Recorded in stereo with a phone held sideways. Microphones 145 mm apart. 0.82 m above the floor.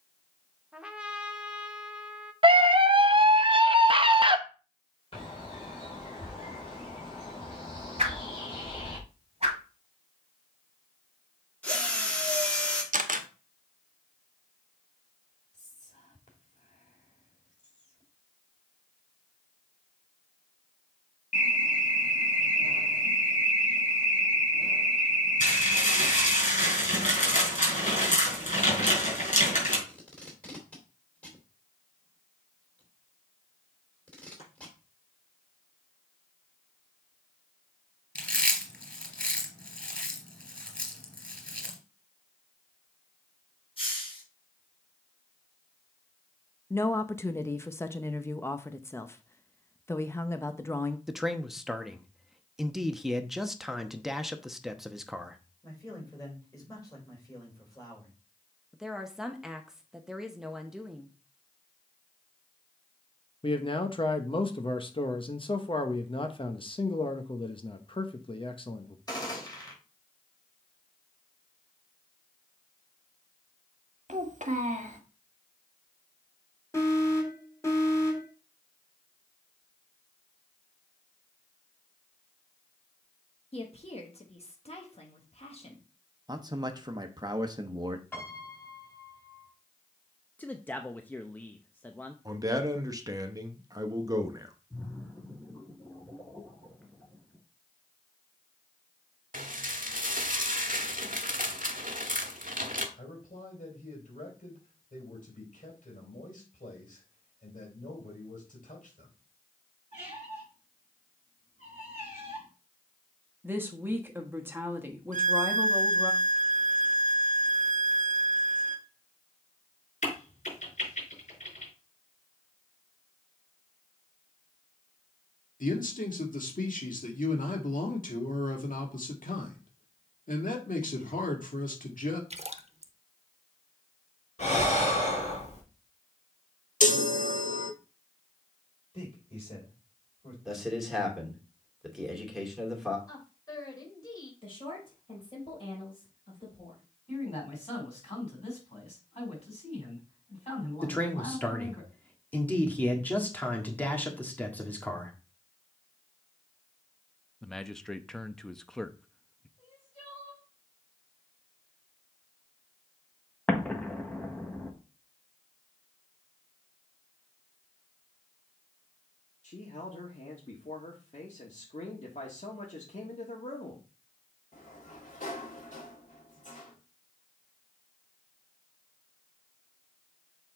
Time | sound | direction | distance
0.7 | a trumpet | 5° right (ahead or behind) | 0.7 m
2.4 | a scream | 40° right (ahead or behind) | 0.7 m
5.1 | a bird | 40° left (ahead or behind) | 3 m
8.0 | a whoosh | 50° right (ahead or behind) | 1.4 m
11.6 | a drill | 10° left (ahead or behind) | 1.9 m
12.9 | a camera shutter | 70° right (ahead or behind) | 0.7 m
15.5 | whispering | 55° left (ahead or behind) | 2 m
21.3 | an alarm | 60° left (ahead or behind) | 2 m
25.4 | dishes clattering | 60° left (ahead or behind) | 4.5 m
29.9 | tape being pulled | 10° left (ahead or behind) | 2.5 m
34.4 | chopping | 50° left (ahead or behind) | 4 m
38.1 | chewing | 10° left (ahead or behind) | 3 m
43.8 | a hiss | 40° left (ahead or behind) | 3.5 m
46.7 | a woman speaking | 20° left (ahead or behind) | 0.7 m
51.1 | a man speaking | 5° right (ahead or behind) | 0.8 m
55.6 | a man speaking | 25° left (ahead or behind) | 4 m
58.7 | a woman speaking | 5° right (ahead or behind) | 1.0 m
63.4 | a man speaking | 35° left (ahead or behind) | 0.9 m
69.1 | a gunshot | 25° left (ahead or behind) | 3 m
74.1 | a child speaking | 60° right (ahead or behind) | 1.4 m
76.7 | an alarm | 20° left (ahead or behind) | 2.5 m
83.5 | a woman speaking | 45° left (ahead or behind) | 1.3 m
86.3 | a man speaking | 30° right (ahead or behind) | 0.9 m
88.1 | a piano | 15° left (ahead or behind) | 3 m
90.4 | a man speaking | 10° left (ahead or behind) | 0.6 m
92.2 | a man speaking | 25° right (ahead or behind) | 0.9 m
94.7 | a splash | 5° left (ahead or behind) | 3 m
99.3 | dishes clattering | 75° right (ahead or behind) | 1.3 m
103.0 | a man speaking | 65° left (ahead or behind) | 3.5 m
109.9 | a squeak | 55° left (ahead or behind) | 4.5 m
113.4 | a woman speaking | 15° right (ahead or behind) | 1.3 m
115.1 | a violin | 65° right (ahead or behind) | 0.8 m
120.0 | a crack | 55° left (ahead or behind) | 5 m
125.6 | a man speaking | 70° left (ahead or behind) | 1.7 m
132.3 | a splash | 50° right (ahead or behind) | 0.7 m
134.4 | breathing | 50° left (ahead or behind) | 4 m
136.8 | a chime | 65° left (ahead or behind) | 1.0 m
138.9 | a man speaking | 45° left (ahead or behind) | 4.5 m
140.4 | a man speaking | centre (ahead or behind) | 2.5 m
143.1 | a woman speaking | 25° left (ahead or behind) | 3.5 m
144.4 | a woman speaking | 40° left (ahead or behind) | 4 m
147.1 | a man speaking | 50° left (ahead or behind) | 5 m
150.8 | a man speaking | 15° left (ahead or behind) | 1.4 m
157.4 | a man speaking | 5° left (ahead or behind) | 0.6 m
159.6 | crying | 50° left (ahead or behind) | 4 m
163.5 | an explosion | 10° left (ahead or behind) | 1.1 m
169.4 | a man speaking | 60° left (ahead or behind) | 1.5 m
174.5 | a sliding door | 60° left (ahead or behind) | 2.5 m